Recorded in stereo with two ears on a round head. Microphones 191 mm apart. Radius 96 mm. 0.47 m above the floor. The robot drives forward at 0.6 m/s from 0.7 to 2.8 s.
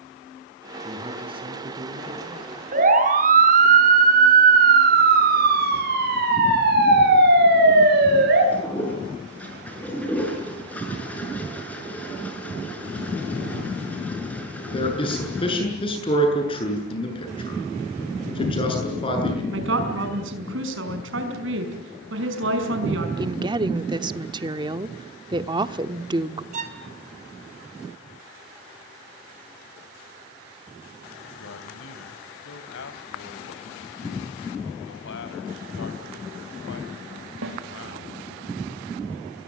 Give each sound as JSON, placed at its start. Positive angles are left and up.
{"t": 0.8, "sound": "a man speaking", "side_deg": -30, "distance_m": 5.0}
{"t": 2.7, "sound": "a siren", "side_deg": -45, "distance_m": 4.0}
{"t": 8.5, "sound": "a toilet flushing", "side_deg": 10, "distance_m": 5.5}
{"t": 14.7, "sound": "a man speaking", "side_deg": 25, "distance_m": 7.5}
{"t": 19.5, "sound": "a woman speaking", "side_deg": -65, "distance_m": 5.0}
{"t": 23.2, "sound": "a woman speaking", "side_deg": -25, "distance_m": 0.9}
{"t": 26.5, "sound": "a violin", "side_deg": -40, "distance_m": 2.0}
{"t": 31.4, "sound": "a man speaking", "side_deg": 70, "distance_m": 2.5}
{"t": 37.4, "sound": "a snare drum", "side_deg": -75, "distance_m": 7.0}